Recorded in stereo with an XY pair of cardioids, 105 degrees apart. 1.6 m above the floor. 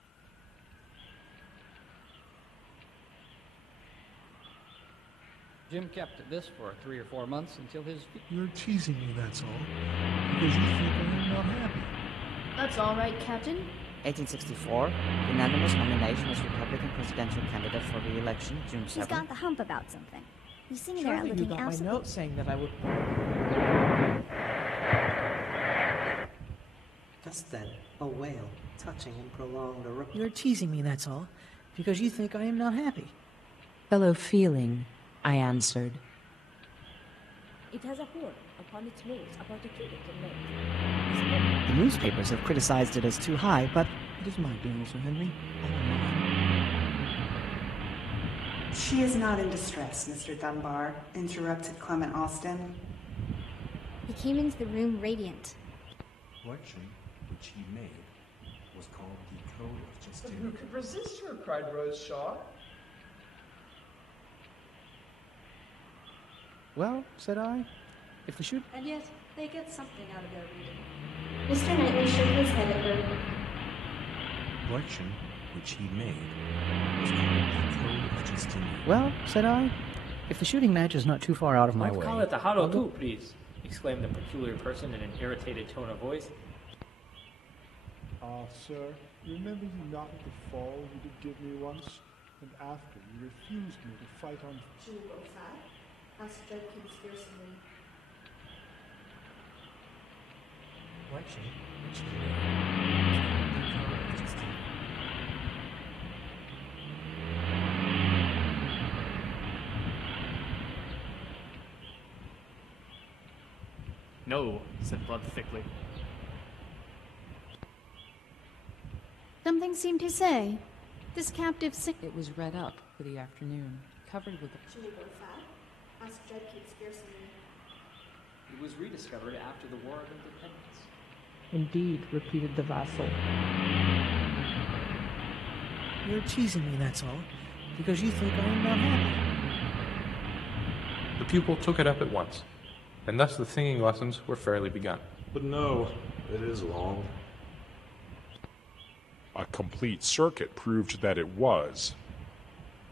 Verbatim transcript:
Jim kept this for three or four months until his... You're teasing me, that's all. Because you think I'm not happy. That's all right, Captain. eighteen sixty-four, unanimous nomination as Republican presidential candidate for re-election, June seventh. He's got the hump about something. He's sitting there looking absolutely... you got my note saying that I would... Just then, a wail, touching and prolonged a... You're teasing me, that's all. Because you think I am not happy. Fellow feeling, I answered. It has a horn upon its wings about a cubit in length. The newspapers have criticized it as too high, but... It is my doing, Sir Henry. I don't know. She is not in distress, Mister Dunbar, interrupted Clement Austin. He came into the room radiant. The collection which he made was called the Code of Justinian. But who could resist her, cried Rose Shaw. Well, said I, if we should... And yet, they get something out of their reading. Mister Knightley shook his head at her. The collection which he made was called the Code of Justinian. Well, said I, if the shooting match is not too far out of my Let's way... call it the Harotu, please, exclaimed the peculiar person in an irritated tone of voice. Ah, uh, sir, remember you knocked at the fall you did give me once? And after, you refused me to fight on... Should we go outside? Asked Judkins fearsomely. Collection which he made. No, said Blood thickly. Something seemed to say. This captive sick... It was read up for the afternoon, covered with... A... Should we go fat? Asked Judkins fearsomely. It was rediscovered after the War of Independence. Indeed, repeated the vassal. You're teasing me, that's all. Because you think I am not happy. The pupil took it up at once, and thus the singing lessons were fairly begun. But no, it is long. A complete circuit proved that it was.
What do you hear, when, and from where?
5.7 s a man speaking: 45° right, 1.4 m
8.3 s a man speaking: 65° right, 1.1 m
12.6 s a woman speaking: 40° left, 3 m
14.0 s a man speaking: 35° right, 1.0 m
18.9 s a woman speaking: 55° left, 0.6 m
21.0 s a woman speaking: 60° left, 1.4 m
22.8 s breathing: 25° left, 1.0 m
27.2 s a man speaking: 15° right, 4 m
30.1 s a man speaking: 35° right, 1.0 m
33.9 s a woman speaking: 5° left, 0.6 m
37.7 s a woman speaking: 30° left, 2.5 m
41.7 s a man speaking: 35° right, 0.5 m
44.2 s a man speaking: 20° right, 1.3 m
48.7 s a woman speaking: 30° left, 5.5 m
54.1 s a woman speaking: 20° left, 1.1 m
56.4 s a man speaking: 55° left, 2.5 m
60.2 s a woman speaking: 15° left, 7 m
66.8 s a man speaking: 55° right, 0.7 m
68.7 s a woman speaking: 10° right, 6 m
71.5 s a woman speaking: 50° left, 9 m
74.7 s a man speaking: 45° right, 1.2 m
78.9 s a man speaking: 60° right, 0.5 m
81.8 s a man speaking: 15° right, 2.5 m
88.2 s a man speaking: 40° right, 2.5 m
94.8 s a woman speaking: 35° left, 7 m
101.1 s a man speaking: 30° right, 6 m
114.3 s a man speaking: 50° left, 1.5 m
119.5 s a woman speaking: 35° left, 0.9 m
122.0 s a woman speaking: 55° left, 1.4 m
124.7 s a woman speaking: 60° left, 6.5 m
128.5 s a man speaking: 65° left, 4.5 m
131.5 s a woman speaking: 15° left, 1.0 m
136.1 s a man speaking: straight ahead, 0.7 m
141.2 s a man speaking: 25° left, 1.7 m
145.3 s a man speaking: 25° left, 4 m
149.3 s a man speaking: 10° left, 0.5 m